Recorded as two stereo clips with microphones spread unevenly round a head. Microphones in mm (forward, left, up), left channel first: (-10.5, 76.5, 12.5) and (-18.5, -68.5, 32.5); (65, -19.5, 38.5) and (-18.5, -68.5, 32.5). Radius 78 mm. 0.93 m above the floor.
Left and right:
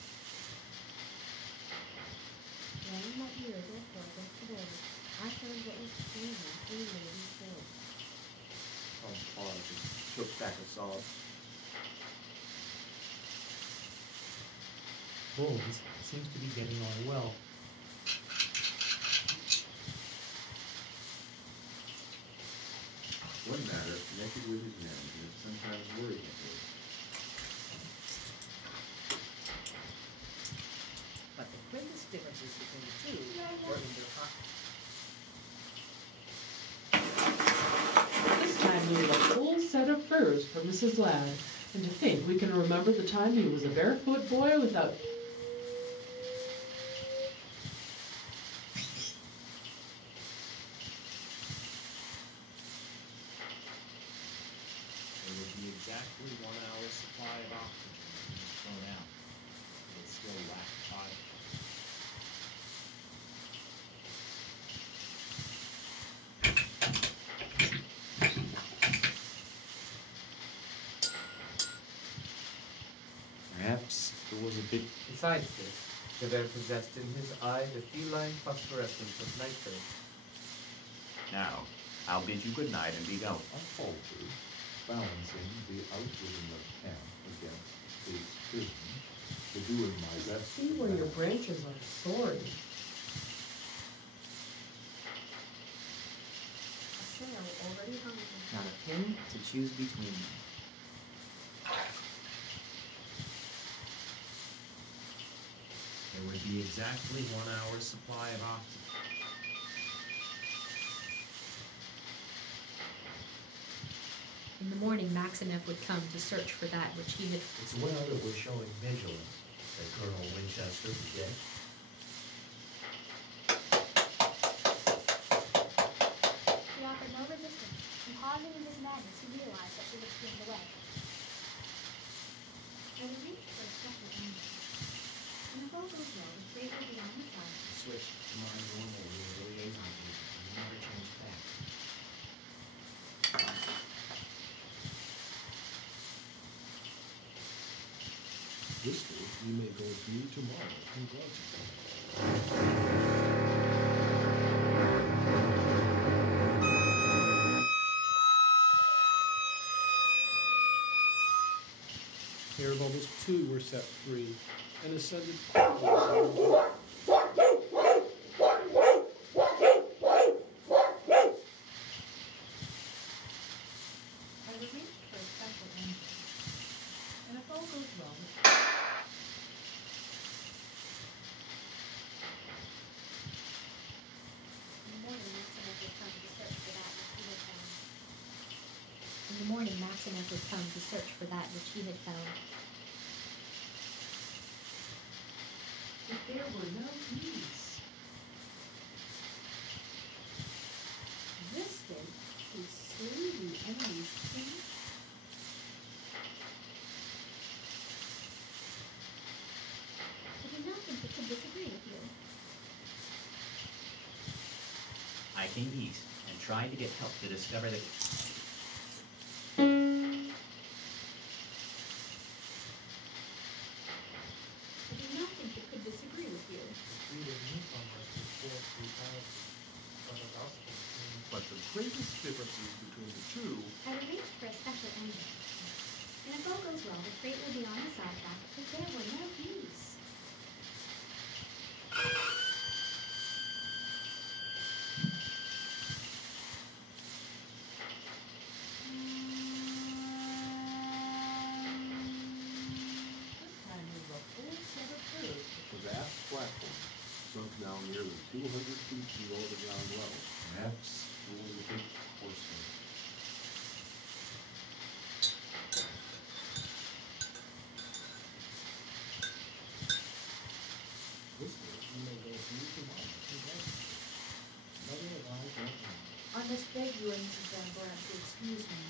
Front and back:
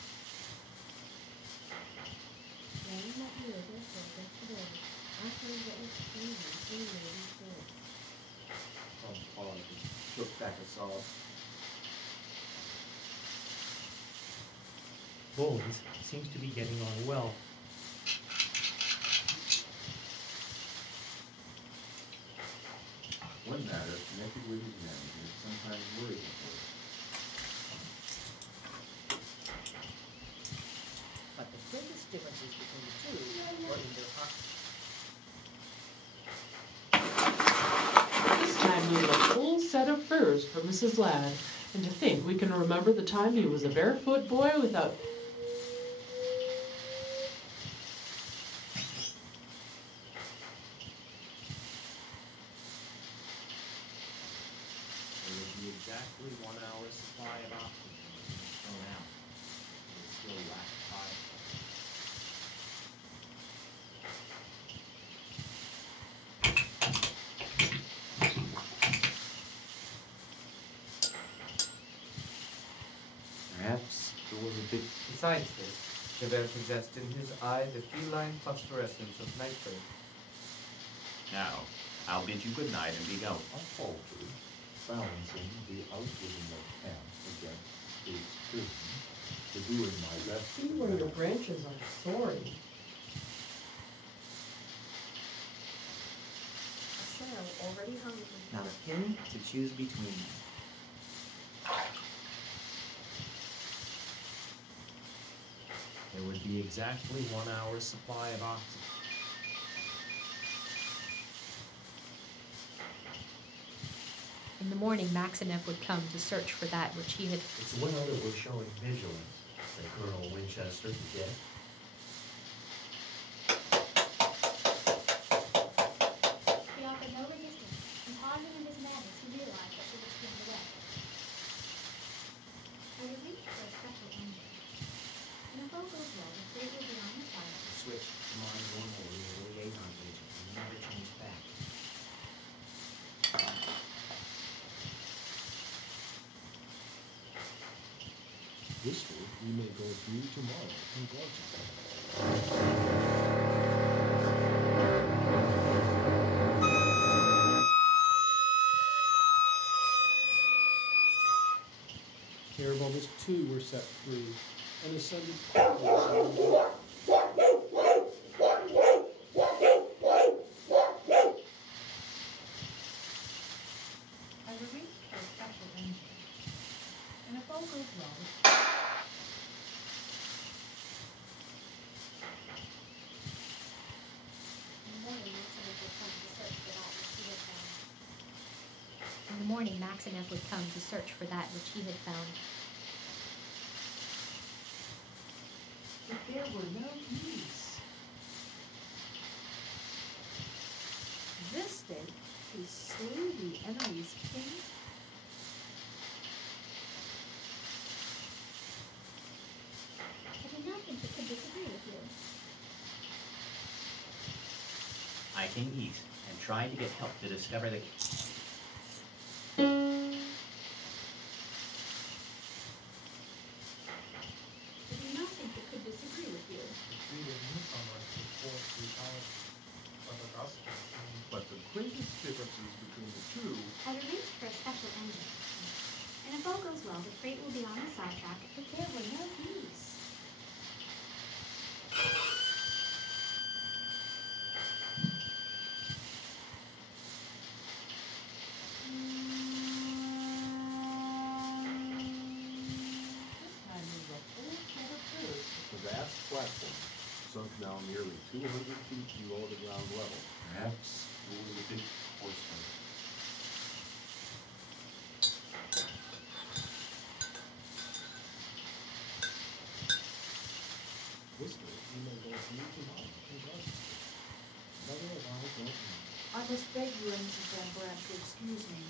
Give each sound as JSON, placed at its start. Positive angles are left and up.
{"t": 2.8, "sound": "a woman speaking", "azimuth_deg": -175, "distance_m": 0.6}
{"t": 9.0, "sound": "a man speaking", "azimuth_deg": 155, "distance_m": 0.8}
{"t": 15.4, "sound": "a man speaking", "azimuth_deg": -45, "distance_m": 0.7}
{"t": 18.1, "sound": "breathing", "azimuth_deg": -75, "distance_m": 2.0}
{"t": 23.4, "sound": "a man speaking", "azimuth_deg": -90, "distance_m": 1.6}
{"t": 27.1, "sound": "crushing", "azimuth_deg": -75, "distance_m": 2.5}
{"t": 31.4, "sound": "a man speaking", "azimuth_deg": -135, "distance_m": 0.6}
{"t": 33.3, "sound": "a child speaking", "azimuth_deg": -160, "distance_m": 1.1}
{"t": 36.9, "sound": "a zipper", "azimuth_deg": -50, "distance_m": 0.5}
{"t": 38.4, "sound": "a woman speaking", "azimuth_deg": -60, "distance_m": 1.2}
{"t": 45.0, "sound": "an alarm", "azimuth_deg": -85, "distance_m": 2.0}
{"t": 48.8, "sound": "a clunk", "azimuth_deg": -75, "distance_m": 2.0}
{"t": 55.2, "sound": "a man speaking", "azimuth_deg": 100, "distance_m": 0.7}
{"t": 66.4, "sound": "a pop", "azimuth_deg": -75, "distance_m": 2.5}
{"t": 71.0, "sound": "a bell", "azimuth_deg": -25, "distance_m": 1.1}
{"t": 73.5, "sound": "a man speaking", "azimuth_deg": 100, "distance_m": 0.6}
{"t": 75.1, "sound": "a man speaking", "azimuth_deg": -25, "distance_m": 1.0}
{"t": 81.3, "sound": "a man speaking", "azimuth_deg": 130, "distance_m": 0.6}
{"t": 83.5, "sound": "a man speaking", "azimuth_deg": 130, "distance_m": 0.8}
{"t": 90.2, "sound": "a woman speaking", "azimuth_deg": 145, "distance_m": 1.0}
{"t": 97.0, "sound": "a woman speaking", "azimuth_deg": -25, "distance_m": 1.1}
{"t": 98.5, "sound": "a man speaking", "azimuth_deg": -155, "distance_m": 0.6}
{"t": 101.6, "sound": "a splash", "azimuth_deg": -85, "distance_m": 1.0}
{"t": 106.1, "sound": "a man speaking", "azimuth_deg": -90, "distance_m": 1.0}
{"t": 108.9, "sound": "a ringtone", "azimuth_deg": -95, "distance_m": 0.7}
{"t": 114.6, "sound": "a woman speaking", "azimuth_deg": -70, "distance_m": 0.7}
{"t": 117.6, "sound": "a man speaking", "azimuth_deg": -45, "distance_m": 1.4}
{"t": 123.5, "sound": "a clap", "azimuth_deg": -145, "distance_m": 1.4}
{"t": 126.8, "sound": "a woman speaking", "azimuth_deg": -160, "distance_m": 0.8}
{"t": 133.0, "sound": "a woman speaking", "azimuth_deg": -110, "distance_m": 1.6}
{"t": 137.6, "sound": "a man speaking", "azimuth_deg": -85, "distance_m": 1.8}
{"t": 143.2, "sound": "dishes clattering", "azimuth_deg": -110, "distance_m": 0.6}
{"t": 148.8, "sound": "a man speaking", "azimuth_deg": -120, "distance_m": 0.7}
{"t": 151.5, "sound": "a drill", "azimuth_deg": -110, "distance_m": 1.4}
{"t": 156.6, "sound": "a flute", "azimuth_deg": 30, "distance_m": 0.8}
{"t": 162.6, "sound": "a man speaking", "azimuth_deg": 55, "distance_m": 0.5}
{"t": 165.6, "sound": "a dog barking", "azimuth_deg": -170, "distance_m": 0.6}
{"t": 174.5, "sound": "a woman speaking", "azimuth_deg": -60, "distance_m": 1.7}
{"t": 178.4, "sound": "a clap", "azimuth_deg": -125, "distance_m": 1.8}
{"t": 184.8, "sound": "a woman speaking", "azimuth_deg": -135, "distance_m": 1.2}
{"t": 189.3, "sound": "a woman speaking", "azimuth_deg": -90, "distance_m": 0.6}
{"t": 196.1, "sound": "a woman speaking", "azimuth_deg": -20, "distance_m": 1.3}
{"t": 201.4, "sound": "a woman speaking", "azimuth_deg": -60, "distance_m": 0.7}
{"t": 203.8, "sound": "a camera shutter", "azimuth_deg": -55, "distance_m": 0.7}
{"t": 210.4, "sound": "a woman speaking", "azimuth_deg": 115, "distance_m": 1.3}
{"t": 215.3, "sound": "a man speaking", "azimuth_deg": -90, "distance_m": 1.2}
{"t": 218.0, "sound": "chewing", "azimuth_deg": -140, "distance_m": 0.6}
{"t": 219.6, "sound": "a piano", "azimuth_deg": 25, "distance_m": 1.0}
{"t": 224.9, "sound": "a woman speaking", "azimuth_deg": 120, "distance_m": 1.1}
{"t": 226.9, "sound": "a man speaking", "azimuth_deg": -60, "distance_m": 1.8}
{"t": 231.3, "sound": "a man speaking", "azimuth_deg": 170, "distance_m": 0.6}
{"t": 233.8, "sound": "a woman speaking", "azimuth_deg": -70, "distance_m": 2.0}
{"t": 238.6, "sound": "a woman speaking", "azimuth_deg": -20, "distance_m": 1.4}
{"t": 241.9, "sound": "a violin", "azimuth_deg": 5, "distance_m": 0.7}
{"t": 245.0, "sound": "a thud", "azimuth_deg": -10, "distance_m": 1.4}
{"t": 248.8, "sound": "a flute", "azimuth_deg": 125, "distance_m": 1.0}
{"t": 253.4, "sound": "a woman speaking", "azimuth_deg": 25, "distance_m": 1.1}
{"t": 255.7, "sound": "a man speaking", "azimuth_deg": -55, "distance_m": 1.1}
{"t": 260.4, "sound": "a man speaking", "azimuth_deg": -50, "distance_m": 1.7}
{"t": 265.2, "sound": "tapping", "azimuth_deg": -70, "distance_m": 0.7}
{"t": 271.3, "sound": "a man speaking", "azimuth_deg": -15, "distance_m": 0.9}
{"t": 276.3, "sound": "a woman speaking", "azimuth_deg": -70, "distance_m": 2.0}